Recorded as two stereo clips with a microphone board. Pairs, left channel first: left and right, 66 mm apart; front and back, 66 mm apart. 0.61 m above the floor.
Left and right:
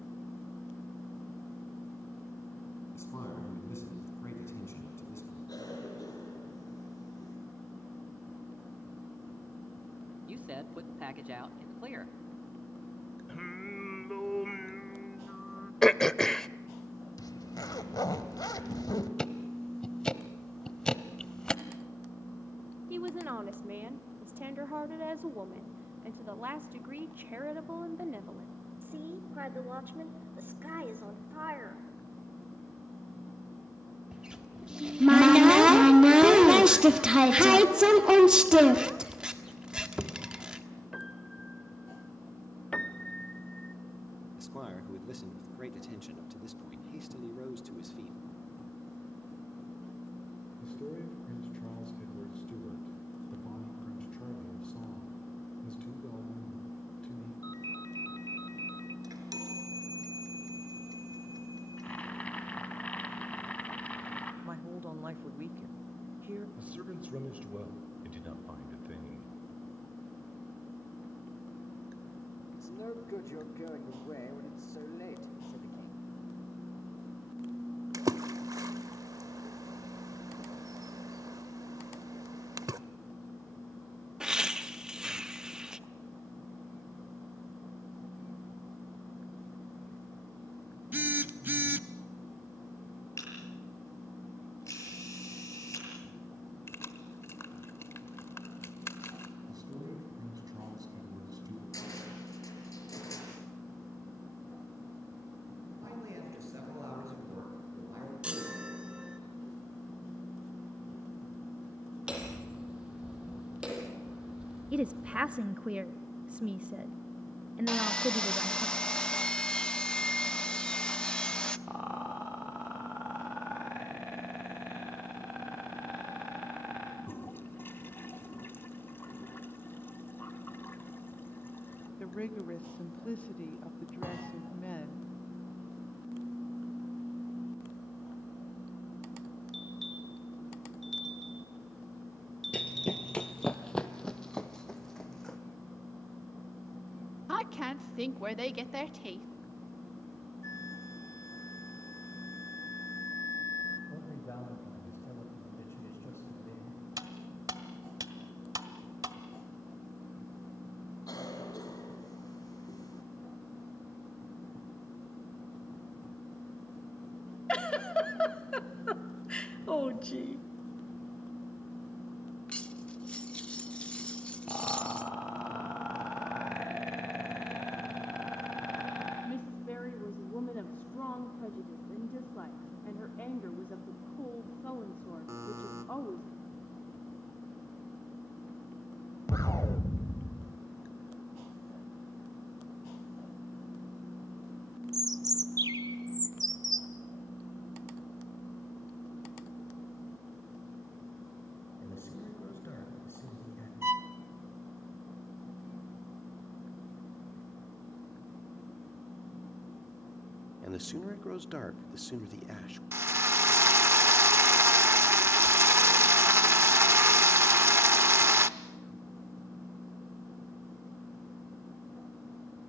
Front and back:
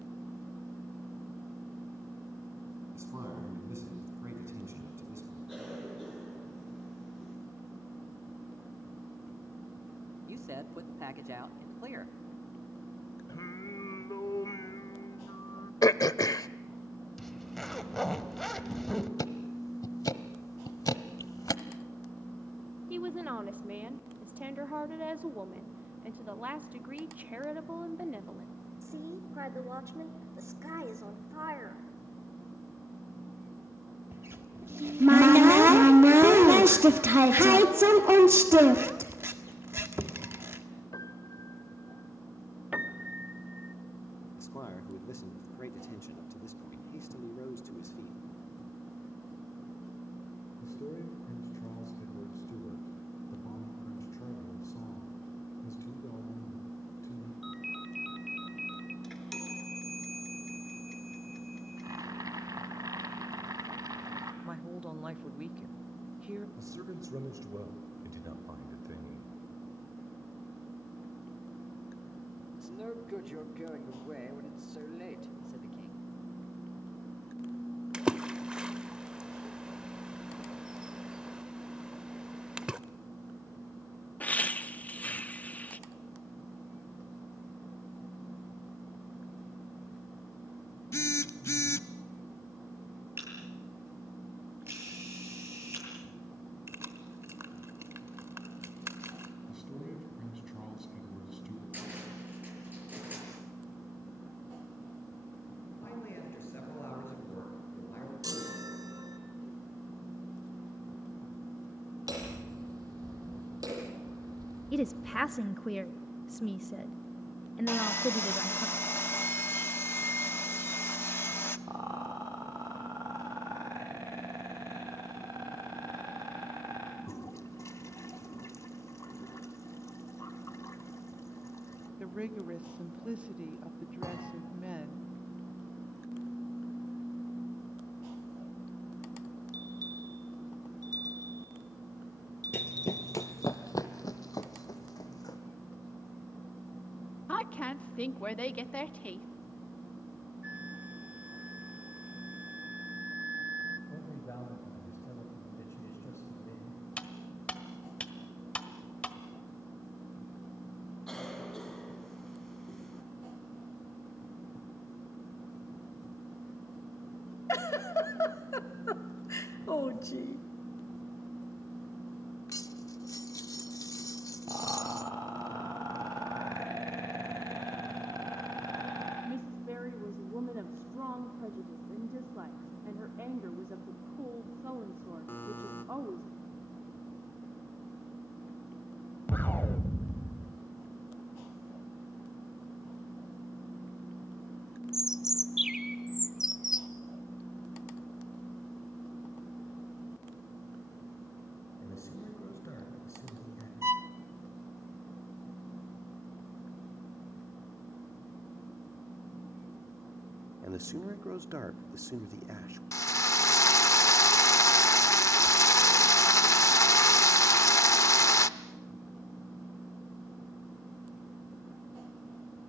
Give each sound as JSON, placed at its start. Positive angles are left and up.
{"t": 2.9, "sound": "a man speaking", "azimuth_deg": 135, "distance_m": 5.0}
{"t": 5.5, "sound": "a cough", "azimuth_deg": 105, "distance_m": 8.0}
{"t": 10.3, "sound": "a man speaking", "azimuth_deg": -150, "distance_m": 1.0}
{"t": 13.3, "sound": "singing", "azimuth_deg": 5, "distance_m": 0.6}
{"t": 15.8, "sound": "throat clearing", "azimuth_deg": 10, "distance_m": 0.6}
{"t": 17.2, "sound": "a zipper", "azimuth_deg": 85, "distance_m": 1.4}
{"t": 19.2, "sound": "ticking", "azimuth_deg": 15, "distance_m": 0.9}
{"t": 22.9, "sound": "a woman speaking", "azimuth_deg": -130, "distance_m": 0.9}
{"t": 28.8, "sound": "a woman speaking", "azimuth_deg": -145, "distance_m": 1.5}
{"t": 34.1, "sound": "a cupboard door", "azimuth_deg": -160, "distance_m": 1.6}
{"t": 40.9, "sound": "a piano", "azimuth_deg": -5, "distance_m": 1.4}
{"t": 42.7, "sound": "a piano", "azimuth_deg": 145, "distance_m": 0.9}
{"t": 44.4, "sound": "a man speaking", "azimuth_deg": -5, "distance_m": 1.4}
{"t": 50.6, "sound": "a man speaking", "azimuth_deg": 20, "distance_m": 2.5}
{"t": 57.4, "sound": "a ringtone", "azimuth_deg": 90, "distance_m": 1.3}
{"t": 59.0, "sound": "a chime", "azimuth_deg": -85, "distance_m": 2.5}
{"t": 61.8, "sound": "boiling", "azimuth_deg": 160, "distance_m": 1.6}
{"t": 64.4, "sound": "a woman speaking", "azimuth_deg": -115, "distance_m": 0.6}
{"t": 66.6, "sound": "a man speaking", "azimuth_deg": -155, "distance_m": 2.5}
{"t": 72.5, "sound": "a man speaking", "azimuth_deg": 100, "distance_m": 1.8}
{"t": 77.9, "sound": "a splash", "azimuth_deg": -105, "distance_m": 0.6}
{"t": 84.2, "sound": "laughter", "azimuth_deg": -25, "distance_m": 0.8}
{"t": 90.9, "sound": "a phone buzzing", "azimuth_deg": -35, "distance_m": 0.6}
{"t": 93.2, "sound": "a camera shutter", "azimuth_deg": 130, "distance_m": 9.5}
{"t": 96.7, "sound": "keys jangling", "azimuth_deg": 135, "distance_m": 1.6}
{"t": 99.5, "sound": "a man speaking", "azimuth_deg": -95, "distance_m": 5.5}
{"t": 101.7, "sound": "a cupboard door", "azimuth_deg": 115, "distance_m": 7.5}
{"t": 105.8, "sound": "a man speaking", "azimuth_deg": -55, "distance_m": 9.5}
{"t": 108.2, "sound": "a chime", "azimuth_deg": -160, "distance_m": 2.0}
{"t": 112.1, "sound": "hammering", "azimuth_deg": -165, "distance_m": 5.0}
{"t": 114.7, "sound": "a woman speaking", "azimuth_deg": -85, "distance_m": 0.5}
{"t": 117.7, "sound": "sawing", "azimuth_deg": 25, "distance_m": 0.8}
{"t": 121.7, "sound": "a rattle", "azimuth_deg": -160, "distance_m": 7.0}
{"t": 127.0, "sound": "a toilet flushing", "azimuth_deg": 35, "distance_m": 1.3}
{"t": 132.0, "sound": "a woman speaking", "azimuth_deg": 130, "distance_m": 0.8}
{"t": 134.0, "sound": "a thud", "azimuth_deg": -145, "distance_m": 4.5}
{"t": 139.5, "sound": "a bell", "azimuth_deg": 180, "distance_m": 4.5}
{"t": 142.5, "sound": "running footsteps", "azimuth_deg": 30, "distance_m": 0.8}
{"t": 147.3, "sound": "a woman speaking", "azimuth_deg": -15, "distance_m": 0.7}
{"t": 150.4, "sound": "a flute", "azimuth_deg": 115, "distance_m": 0.8}
{"t": 153.9, "sound": "a man speaking", "azimuth_deg": 45, "distance_m": 4.0}
{"t": 157.0, "sound": "cutlery clinking", "azimuth_deg": -70, "distance_m": 1.5}
{"t": 161.1, "sound": "a cough", "azimuth_deg": 80, "distance_m": 4.5}
{"t": 167.5, "sound": "a giggle", "azimuth_deg": 20, "distance_m": 0.9}
{"t": 172.5, "sound": "cutlery clinking", "azimuth_deg": 20, "distance_m": 0.6}
{"t": 174.5, "sound": "a rattle", "azimuth_deg": -165, "distance_m": 6.5}
{"t": 179.2, "sound": "a woman speaking", "azimuth_deg": 145, "distance_m": 1.0}
{"t": 185.3, "sound": "a buzzer", "azimuth_deg": -55, "distance_m": 1.3}
{"t": 189.3, "sound": "an explosion", "azimuth_deg": 55, "distance_m": 0.9}
{"t": 194.9, "sound": "a bird", "azimuth_deg": -100, "distance_m": 0.8}
{"t": 201.8, "sound": "a man speaking", "azimuth_deg": 40, "distance_m": 6.0}
{"t": 203.8, "sound": "a violin", "azimuth_deg": -135, "distance_m": 0.8}
{"t": 210.6, "sound": "a man speaking", "azimuth_deg": 180, "distance_m": 0.9}
{"t": 212.9, "sound": "a drill", "azimuth_deg": -40, "distance_m": 0.7}